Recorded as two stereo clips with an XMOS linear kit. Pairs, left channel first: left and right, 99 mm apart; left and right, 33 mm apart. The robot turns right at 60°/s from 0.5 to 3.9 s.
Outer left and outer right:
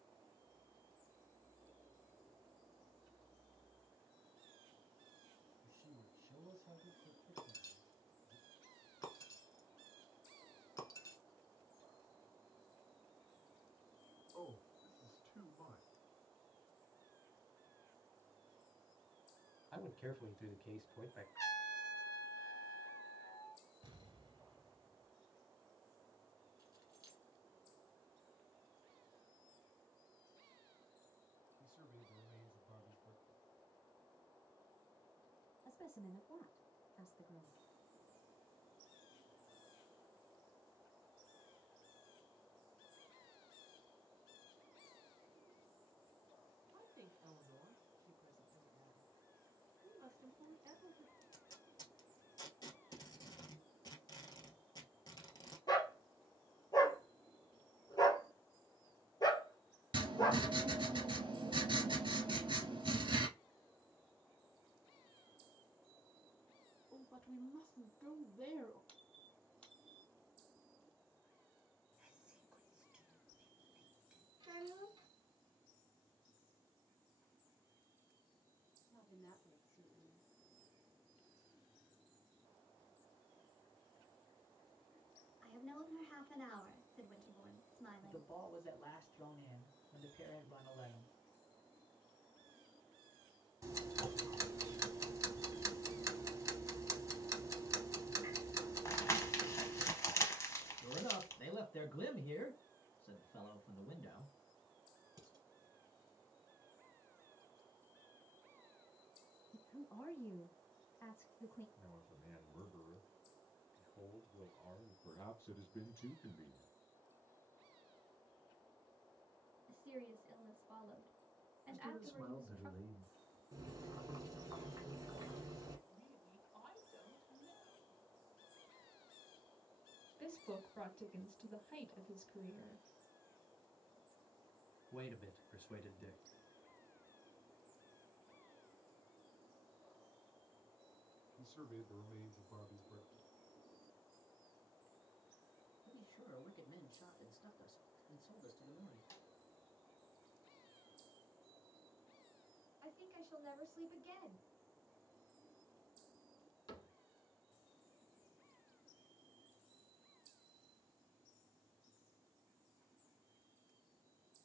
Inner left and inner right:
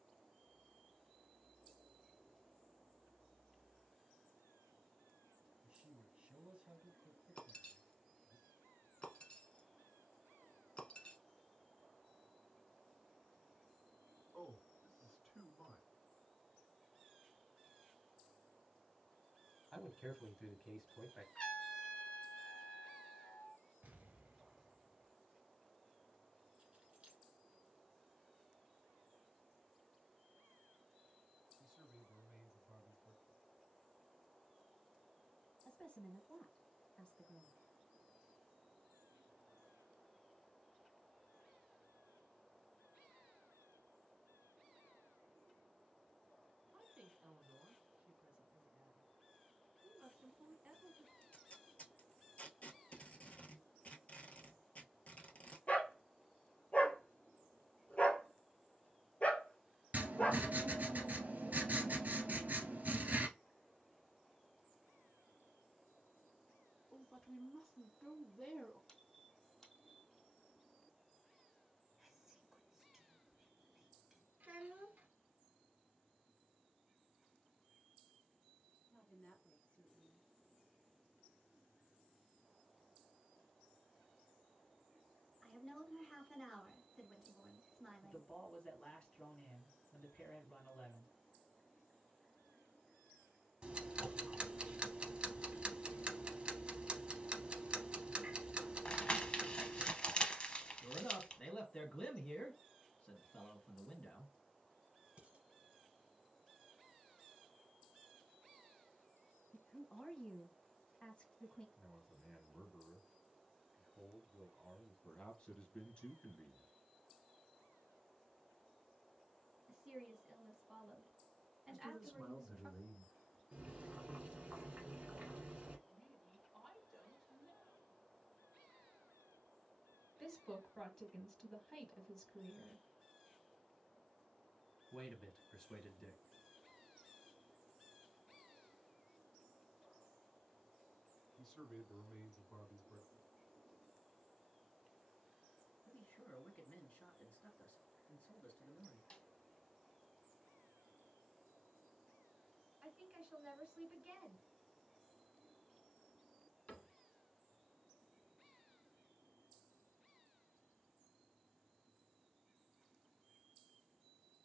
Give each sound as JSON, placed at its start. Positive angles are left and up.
{"t": 5.6, "sound": "a man speaking", "side_deg": -30, "distance_m": 1.3}
{"t": 7.4, "sound": "breaking glass", "side_deg": 40, "distance_m": 0.7}
{"t": 14.3, "sound": "a man speaking", "side_deg": 0, "distance_m": 2.5}
{"t": 19.7, "sound": "a man speaking", "side_deg": 0, "distance_m": 1.0}
{"t": 21.4, "sound": "a trumpet", "side_deg": 35, "distance_m": 1.2}
{"t": 23.8, "sound": "an explosion", "side_deg": -60, "distance_m": 0.9}
{"t": 26.6, "sound": "keys jangling", "side_deg": -40, "distance_m": 1.7}
{"t": 31.6, "sound": "a man speaking", "side_deg": -15, "distance_m": 2.0}
{"t": 35.6, "sound": "a woman speaking", "side_deg": 30, "distance_m": 1.1}
{"t": 46.7, "sound": "a woman speaking", "side_deg": -40, "distance_m": 1.8}
{"t": 51.2, "sound": "tape being pulled", "side_deg": 50, "distance_m": 0.9}
{"t": 55.7, "sound": "a dog barking", "side_deg": 45, "distance_m": 1.1}
{"t": 59.9, "sound": "writing", "side_deg": -60, "distance_m": 1.4}
{"t": 66.9, "sound": "a woman speaking", "side_deg": 5, "distance_m": 1.2}
{"t": 68.9, "sound": "a squeak", "side_deg": 10, "distance_m": 2.0}
{"t": 72.0, "sound": "whispering", "side_deg": -10, "distance_m": 1.0}
{"t": 74.4, "sound": "a child speaking", "side_deg": -55, "distance_m": 1.2}
{"t": 78.9, "sound": "a woman speaking", "side_deg": 35, "distance_m": 1.5}
{"t": 85.4, "sound": "a woman speaking", "side_deg": 0, "distance_m": 1.8}
{"t": 88.0, "sound": "a man speaking", "side_deg": 25, "distance_m": 1.5}
{"t": 93.6, "sound": "ticking", "side_deg": -35, "distance_m": 0.7}
{"t": 98.8, "sound": "crumpling", "side_deg": 35, "distance_m": 0.7}
{"t": 100.8, "sound": "a man speaking", "side_deg": 25, "distance_m": 1.2}
{"t": 105.2, "sound": "dishes clattering", "side_deg": -45, "distance_m": 1.4}
{"t": 109.5, "sound": "a woman speaking", "side_deg": 25, "distance_m": 1.0}
{"t": 111.8, "sound": "a man speaking", "side_deg": -5, "distance_m": 1.0}
{"t": 115.0, "sound": "a man speaking", "side_deg": 30, "distance_m": 1.0}
{"t": 119.7, "sound": "a woman speaking", "side_deg": -15, "distance_m": 1.4}
{"t": 121.7, "sound": "a man speaking", "side_deg": -5, "distance_m": 1.7}
{"t": 123.5, "sound": "boiling", "side_deg": -45, "distance_m": 1.1}
{"t": 125.9, "sound": "a woman speaking", "side_deg": 0, "distance_m": 1.5}
{"t": 130.2, "sound": "a woman speaking", "side_deg": 10, "distance_m": 1.1}
{"t": 134.9, "sound": "a man speaking", "side_deg": 20, "distance_m": 1.0}
{"t": 141.4, "sound": "a man speaking", "side_deg": 5, "distance_m": 2.5}
{"t": 145.9, "sound": "a man speaking", "side_deg": 40, "distance_m": 1.4}
{"t": 149.1, "sound": "a snare drum", "side_deg": 30, "distance_m": 0.6}
{"t": 152.8, "sound": "a woman speaking", "side_deg": -35, "distance_m": 2.0}
{"t": 156.7, "sound": "a cupboard door", "side_deg": 55, "distance_m": 1.4}